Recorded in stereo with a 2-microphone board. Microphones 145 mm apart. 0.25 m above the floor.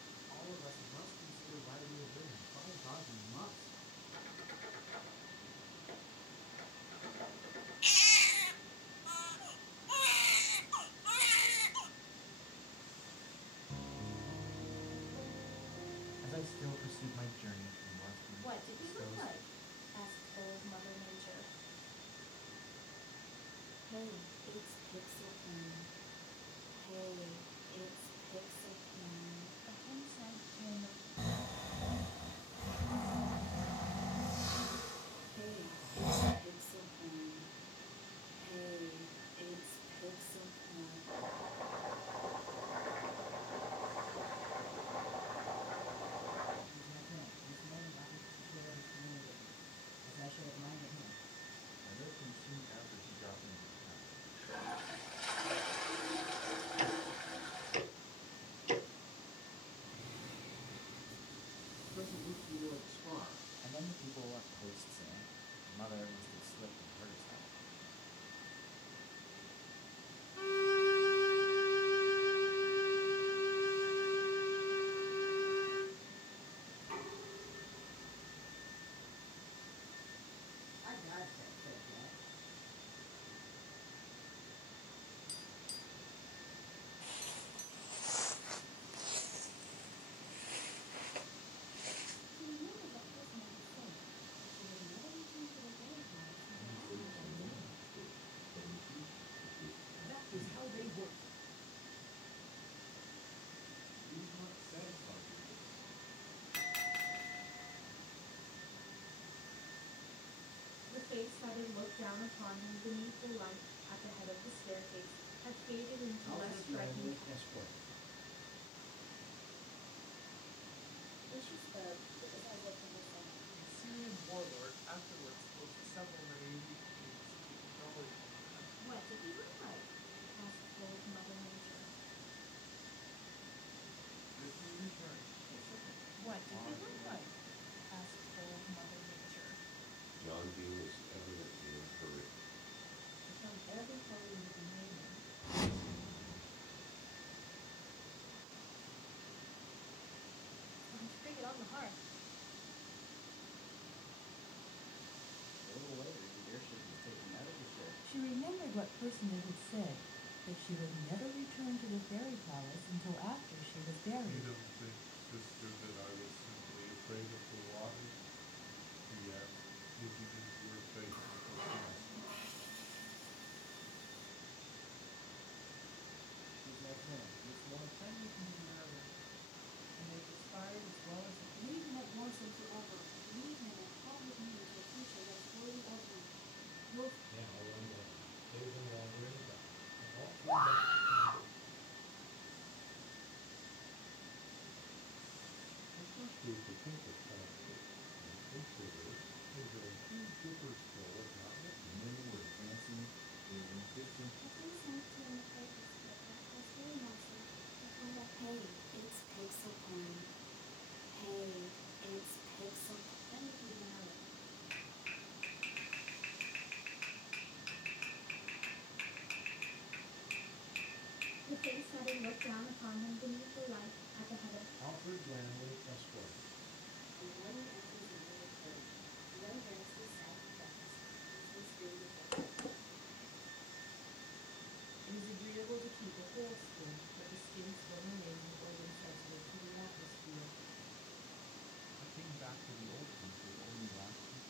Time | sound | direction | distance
0.3 | a man speaking | 30° left (ahead or behind) | 1.8 m
4.1 | a squeak | 65° right (ahead or behind) | 1.9 m
7.8 | a baby crying | 45° left (ahead or behind) | 0.5 m
13.7 | a piano | 50° right (ahead or behind) | 3.5 m
16.2 | a man speaking | 5° left (ahead or behind) | 1.4 m
18.4 | a woman speaking | 30° left (ahead or behind) | 1.7 m
23.9 | a woman speaking | 30° right (ahead or behind) | 4.5 m
29.7 | a woman speaking | 10° left (ahead or behind) | 1.0 m
31.2 | snoring | 20° left (ahead or behind) | 1.9 m
35.3 | a woman speaking | 60° right (ahead or behind) | 3 m
41.1 | chopping | 15° right (ahead or behind) | 4 m
46.7 | a man speaking | 45° right (ahead or behind) | 3 m
51.8 | a man speaking | 35° left (ahead or behind) | 1.8 m
54.4 | a toilet flushing | 5° left (ahead or behind) | 1.2 m
56.8 | ticking | 60° right (ahead or behind) | 0.6 m
59.7 | breathing | 45° right (ahead or behind) | 2.0 m
61.8 | a man speaking | 25° right (ahead or behind) | 2.5 m
63.6 | a man speaking | 20° left (ahead or behind) | 0.9 m
70.4 | a violin | 20° left (ahead or behind) | 0.7 m
76.8 | knocking | 65° right (ahead or behind) | 2.5 m
80.8 | a woman speaking | 40° right (ahead or behind) | 2 m
85.3 | tapping | 35° left (ahead or behind) | 0.8 m
87.0 | footsteps | 50° left (ahead or behind) | 1.1 m
92.3 | a woman speaking | 5° right (ahead or behind) | 4 m
96.6 | a man speaking | 5° right (ahead or behind) | 3.5 m
100.0 | a man speaking | 25° right (ahead or behind) | 4 m
104.0 | a man speaking | 30° right (ahead or behind) | 4.5 m
106.5 | a bell | centre (ahead or behind) | 3 m
110.9 | a woman speaking | 30° right (ahead or behind) | 3.5 m
116.2 | a man speaking | 50° right (ahead or behind) | 3 m
121.3 | a woman speaking | 35° right (ahead or behind) | 4.5 m
123.5 | a woman speaking | 5° left (ahead or behind) | 1.4 m
128.8 | a woman speaking | 20° left (ahead or behind) | 3.5 m
134.3 | a man speaking | 15° left (ahead or behind) | 1.2 m
136.2 | a woman speaking | centre (ahead or behind) | 1.1 m
140.2 | a man speaking | 50° right (ahead or behind) | 3.5 m
143.3 | a woman speaking | 45° right (ahead or behind) | 3.5 m
145.4 | a whoosh | 25° left (ahead or behind) | 0.8 m
150.8 | a woman speaking | 10° right (ahead or behind) | 1.2 m
155.7 | a man speaking | 20° left (ahead or behind) | 1.3 m
158.1 | a woman speaking | 15° left (ahead or behind) | 1.1 m
164.2 | a man speaking | 20° right (ahead or behind) | 1.2 m
171.1 | a running tap | 45° right (ahead or behind) | 1.7 m
176.7 | a man speaking | 55° right (ahead or behind) | 2.5 m
178.0 | a woman speaking | 15° right (ahead or behind) | 1.3 m
181.6 | a woman speaking | 50° right (ahead or behind) | 1.8 m
187.3 | a man speaking | 50° right (ahead or behind) | 3.5 m
190.5 | a scream | 25° left (ahead or behind) | 2 m
196.0 | a man speaking | 30° right (ahead or behind) | 1.1 m
201.8 | a man speaking | 55° right (ahead or behind) | 2.5 m
204.4 | a woman speaking | 45° right (ahead or behind) | 2.5 m
208.4 | a woman speaking | 15° left (ahead or behind) | 1.8 m
213.3 | a woman speaking | 5° left (ahead or behind) | 3.5 m
214.7 | a clap | 5° right (ahead or behind) | 2 m
221.5 | a woman speaking | 35° right (ahead or behind) | 3 m
224.8 | a man speaking | 40° right (ahead or behind) | 1.1 m
227.1 | a woman speaking | 10° left (ahead or behind) | 4 m
232.3 | a crack | 50° left (ahead or behind) | 0.8 m
235.1 | a woman speaking | 55° right (ahead or behind) | 2.5 m
242.0 | a man speaking | 5° right (ahead or behind) | 0.9 m